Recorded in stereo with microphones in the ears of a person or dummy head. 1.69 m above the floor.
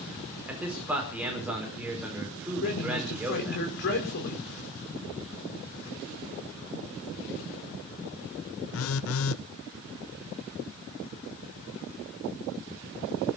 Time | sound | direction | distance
0.5 | a man speaking | 5° right (ahead or behind) | 5 m
2.6 | a man speaking | 55° left (ahead or behind) | 5 m
8.7 | a phone buzzing | 75° left (ahead or behind) | 0.7 m